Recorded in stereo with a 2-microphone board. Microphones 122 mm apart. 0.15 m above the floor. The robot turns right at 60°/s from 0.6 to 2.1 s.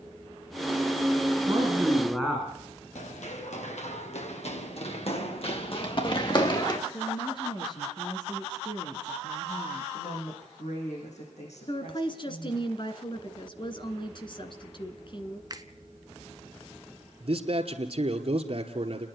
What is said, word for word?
Alhamdulillah. To replace Justinian by Philippicus was only to substitute King. This batch of material goes back for another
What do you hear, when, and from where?
1.5 s a man speaking: 30° right, 7 m; by 2.5 s 5° left, 7 m
3.0 s running footsteps: 75° left (ahead or behind), 5.5 m; by 6.8 s 35° left (ahead or behind), 4 m
6.9 s a woman speaking: 40° left (ahead or behind), 2.5 m
9.9 s a woman speaking: 70° left (ahead or behind), 7.5 m
11.7 s a woman speaking: 45° left (ahead or behind), 1.8 m
15.5 s a finger snap: 35° right (ahead or behind), 1.1 m
17.2 s a man speaking: 50° right (ahead or behind), 2.5 m